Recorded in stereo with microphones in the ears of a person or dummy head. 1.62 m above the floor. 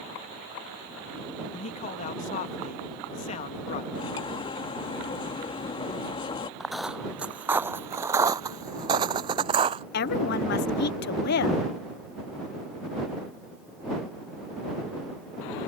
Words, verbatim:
When he called out softly, sound broke. Everyone must eat to live.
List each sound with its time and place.
1.5 s a man speaking: 40° left (ahead or behind)
4.0 s cutlery clinking: 30° left (ahead or behind)
6.6 s footsteps: centre (ahead or behind); by 9.8 s 30° right (ahead or behind)
9.9 s a woman speaking: 60° left (ahead or behind)